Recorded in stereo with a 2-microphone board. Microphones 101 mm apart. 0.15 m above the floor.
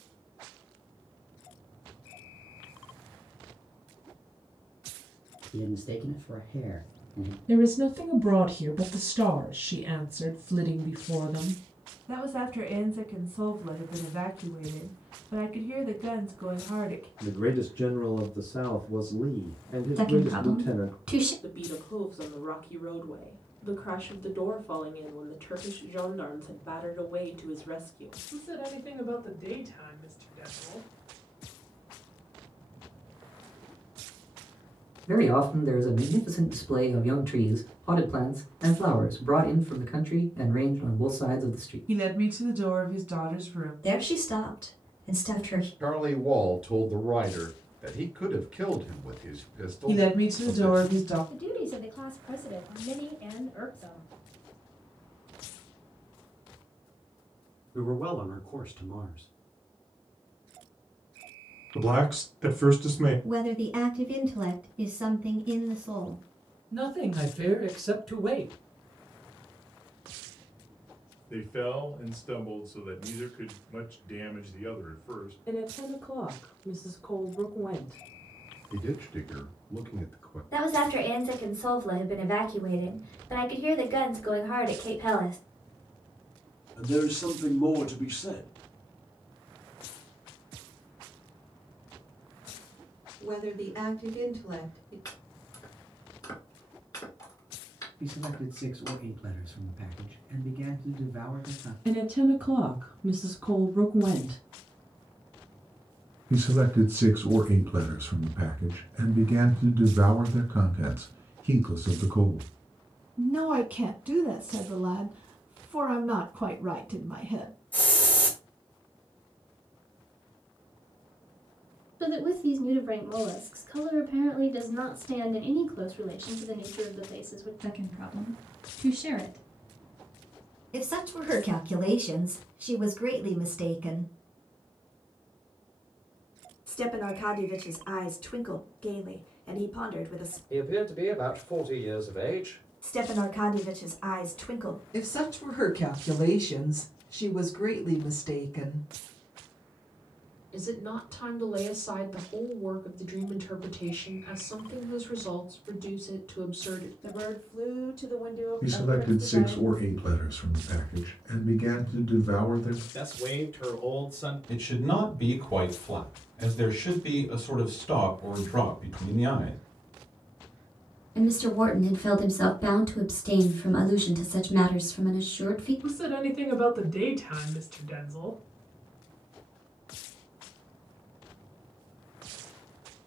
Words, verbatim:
He had mistaken it for a hare. Mm-hmm. There is nothing abroad here but the stars, she answered, flitting before them. That was after Anzac and Sovla had been evacuated, but I could hear the guns going hard at... The greatest general of the South was Lee, and his Second greatest problem. lieutenant... Touche. The beat of hooves on the rocky roadway, the crash of the door falling in when the Turkish gendarmes had battered away to his rescue. Who said anything about the daytime, Mister General? Very often there is a magnificent display of young trees, potted plants, and flowers brought in from the country and ranged on both sides of the street. He led me to the door of his daughter's room. There she stopped and stuffed her... Charlie Wall told the rider that he could have killed him with his pistol. He led me to the door of his daughter. The duties of the class president are many and irksome. We were well on our course to Mars. The blacks at first dismay. Whether the active intellect is something in the soul. Nothing, I fear, except to wait. They fell and stumbled so that neither could much damage the other at first. And at ten o'clock, Missus Colebrook went. A ditch digger looking at the question. That was after Anzac and Sovla had been evacuated, but I could hear the guns going hard at Cape Helles. And there is something more to be said. Whether the active intellect... He selected six or eight letters from the package and began to devour the contents. And at ten o'clock, Missus Colebrook went. He selected six or eight letters from the package and began to devour their contents, heedless of the cold. No, I can't do that, said the lad, for I'm not quite right in my head. So that with these nudibranch mollusks, color apparently does not stand in any close relation to the nature of the places with second problem. To share it. If such were her calculations, she was greatly mistaken. Stepan Arkadyevich's eyes twinkled gaily, and he pondered with a... He appeared to be about forty years of age. Stepan Arkadyevich's eyes twinkled. If such were her calculations, she was greatly mistaken. Is it not time to lay aside the whole work of the dream interpretation as something whose results reduce it to absurdity? The bird flew to the window of... He selected six or eight letters from the package and began to devour them. Bess waved her old son. It should not be quite flat, as there should be a sort of stop or drop between the eyes. And Mister Wharton had felt himself bound to abstain from allusion to such matters from an assured feat. Who said anything about the daytime, Mister Denzel?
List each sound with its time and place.
5.5 s a man speaking: 30° left (ahead or behind), 1.5 m
7.5 s a woman speaking: 20° right (ahead or behind), 1.7 m
12.1 s a woman speaking: 20° right (ahead or behind), 1.2 m
17.2 s a man speaking: 25° left (ahead or behind), 1.4 m
20.0 s a woman speaking: 10° right (ahead or behind), 1.3 m
21.4 s a woman speaking: 20° left (ahead or behind), 1.2 m
28.3 s a woman speaking: 30° left (ahead or behind), 2.5 m
35.1 s a man speaking: 25° left (ahead or behind), 1.8 m
41.9 s a woman speaking: 20° right (ahead or behind), 1.3 m
43.8 s a woman speaking: 30° left (ahead or behind), 1.9 m
45.8 s a man speaking: 5° right (ahead or behind), 2 m
49.9 s a woman speaking: 35° left (ahead or behind), 1.8 m
51.3 s a woman speaking: 15° left (ahead or behind), 1.3 m
57.7 s a man speaking: 20° left (ahead or behind), 1.8 m
61.8 s a man speaking: centre (ahead or behind), 2 m
63.2 s a woman speaking: 15° right (ahead or behind), 1.2 m
66.7 s a man speaking: centre (ahead or behind), 1.6 m
71.3 s a man speaking: 25° left (ahead or behind), 1.8 m
75.5 s a woman speaking: 20° left (ahead or behind), 2 m
78.7 s a man speaking: 25° left (ahead or behind), 1.8 m
80.5 s a woman speaking: 25° left (ahead or behind), 2.5 m
86.8 s a man speaking: 25° left (ahead or behind), 1.2 m
93.2 s a woman speaking: 25° left (ahead or behind), 2.5 m
95.0 s chopping: 35° left (ahead or behind), 1.7 m
98.0 s a man speaking: 15° right (ahead or behind), 1.7 m
101.8 s a woman speaking: 15° right (ahead or behind), 1.6 m
106.3 s a man speaking: 25° right (ahead or behind), 1.1 m
113.2 s a woman speaking: 15° right (ahead or behind), 1.3 m
117.7 s a hiss: 15° left (ahead or behind), 1.5 m
122.0 s a woman speaking: 25° right (ahead or behind), 1.3 m
127.6 s a woman speaking: 5° right (ahead or behind), 2.5 m
130.7 s a woman speaking: 15° right (ahead or behind), 1.1 m
136.7 s a woman speaking: 15° left (ahead or behind), 1.3 m
140.5 s a man speaking: 25° left (ahead or behind), 2 m
142.8 s a woman speaking: 10° left (ahead or behind), 1.0 m
144.9 s a woman speaking: 30° left (ahead or behind), 2 m
150.5 s a woman speaking: 25° left (ahead or behind), 1.9 m
157.0 s a woman speaking: 35° left (ahead or behind), 1.2 m
158.6 s a man speaking: 35° left (ahead or behind), 1.5 m
162.9 s a man speaking: 20° left (ahead or behind), 1.9 m
164.5 s a man speaking: 30° left (ahead or behind), 2.5 m
171.2 s a woman speaking: 25° left (ahead or behind), 1.9 m
175.8 s a woman speaking: 5° left (ahead or behind), 1.7 m